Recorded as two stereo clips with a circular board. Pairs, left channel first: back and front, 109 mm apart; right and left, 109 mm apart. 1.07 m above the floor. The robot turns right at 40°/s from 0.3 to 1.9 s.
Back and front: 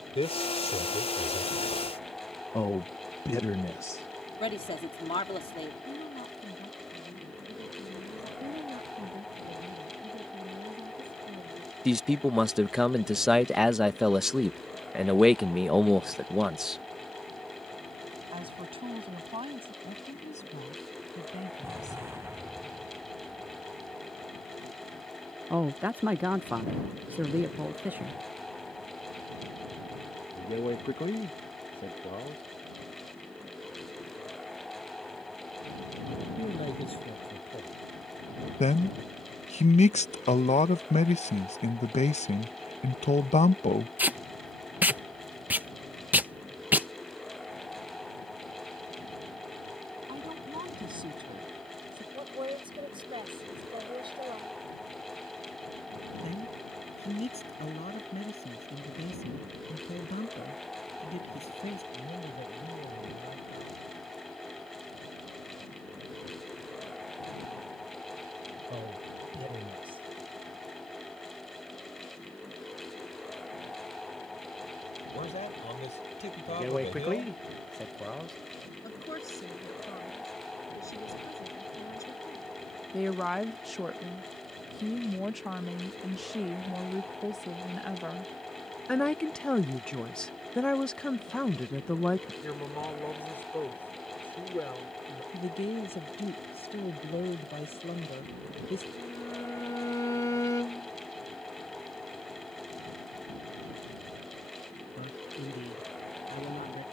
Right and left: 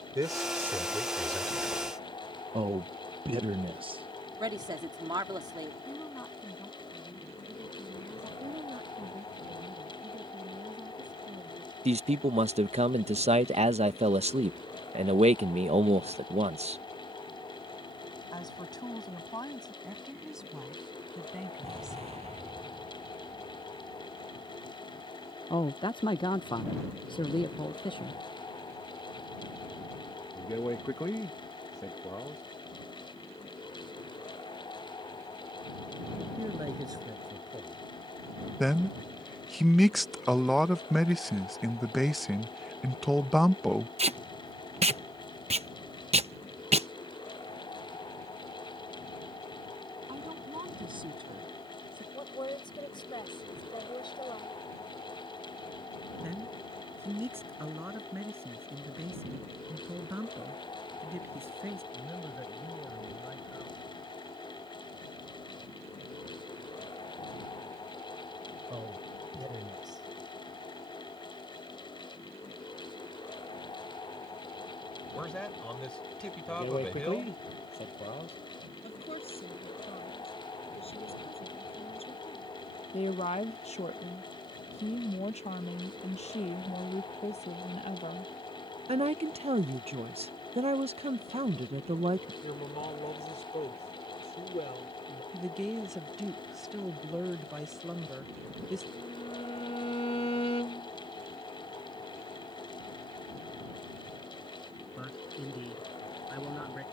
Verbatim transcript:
This simply isn't. Oh, bitterness. Reddy says it's marvelously. These people must have come into sight as I fell asleep, and awakened me almost at once. As for tools and appliances, everything is well for bunkers. Oh, that's my godfather, Sir Leopold Fisher. You get away quickly, said Charles. Then he mixed a lot of medicines in the basin and told Bumpo. I don't want to suit her. What words could express his devilish delight? Then he mixed a lot of medicines in the basin and told Bumpo to get his face near the wall right now. Oh, bitterness. Where's that? On this tippy top? Get away quickly, hill? Said Quarles. Of course, sir, he promised. She was present at the marriage. They arrived shortly, he more charming and she more repulsive than ever. And I can tell you, Joyce, that I was confounded at the likeness. Your mamma loves us both too well. The gaze of Duke, still blurred by slumber, is... But, indeed, I will not let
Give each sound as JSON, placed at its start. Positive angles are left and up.
{"t": 0.1, "sound": "a man speaking", "azimuth_deg": 150}
{"t": 2.5, "sound": "a man speaking", "azimuth_deg": 115}
{"t": 4.4, "sound": "a woman speaking", "azimuth_deg": 140}
{"t": 5.8, "sound": "a woman speaking", "azimuth_deg": -160}
{"t": 8.4, "sound": "a woman speaking", "azimuth_deg": 45}
{"t": 11.8, "sound": "a man speaking", "azimuth_deg": 85}
{"t": 18.3, "sound": "a woman speaking", "azimuth_deg": -40}
{"t": 19.8, "sound": "a woman speaking", "azimuth_deg": 175}
{"t": 21.6, "sound": "an explosion", "azimuth_deg": 65}
{"t": 25.5, "sound": "a man speaking", "azimuth_deg": -70}
{"t": 30.4, "sound": "a man speaking", "azimuth_deg": -145}
{"t": 36.4, "sound": "a man speaking", "azimuth_deg": 145}
{"t": 38.6, "sound": "a man speaking", "azimuth_deg": 180}
{"t": 44.0, "sound": "tape being pulled", "azimuth_deg": 75}
{"t": 50.1, "sound": "a woman speaking", "azimuth_deg": 45}
{"t": 52.1, "sound": "a woman speaking", "azimuth_deg": -45}
{"t": 56.2, "sound": "a man speaking", "azimuth_deg": 160}
{"t": 61.9, "sound": "a man speaking", "azimuth_deg": -160}
{"t": 68.7, "sound": "a man speaking", "azimuth_deg": 40}
{"t": 75.2, "sound": "a man speaking", "azimuth_deg": -170}
{"t": 76.5, "sound": "a man speaking", "azimuth_deg": -95}
{"t": 78.8, "sound": "a woman speaking", "azimuth_deg": -120}
{"t": 82.9, "sound": "a woman speaking", "azimuth_deg": -90}
{"t": 88.9, "sound": "a woman speaking", "azimuth_deg": 95}
{"t": 92.4, "sound": "a woman speaking", "azimuth_deg": -110}
{"t": 95.3, "sound": "a woman speaking", "azimuth_deg": 175}
{"t": 98.9, "sound": "a violin", "azimuth_deg": -120}
{"t": 105.0, "sound": "a man speaking", "azimuth_deg": -175}